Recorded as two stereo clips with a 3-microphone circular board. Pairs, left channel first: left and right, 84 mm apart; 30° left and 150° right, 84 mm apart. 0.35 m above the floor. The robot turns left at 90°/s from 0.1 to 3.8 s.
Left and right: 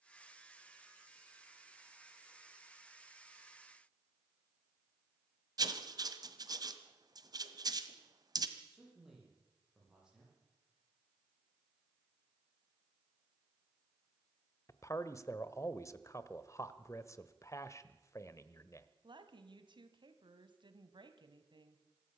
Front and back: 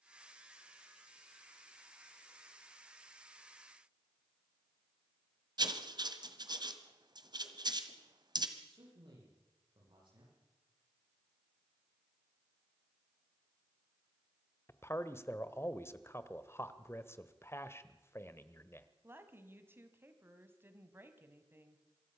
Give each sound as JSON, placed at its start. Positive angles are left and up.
{"t": 5.6, "sound": "writing", "azimuth_deg": -125, "distance_m": 1.5}
{"t": 8.6, "sound": "a man speaking", "azimuth_deg": -175, "distance_m": 10.0}
{"t": 14.7, "sound": "a man speaking", "azimuth_deg": 70, "distance_m": 1.1}
{"t": 19.0, "sound": "a woman speaking", "azimuth_deg": -90, "distance_m": 2.0}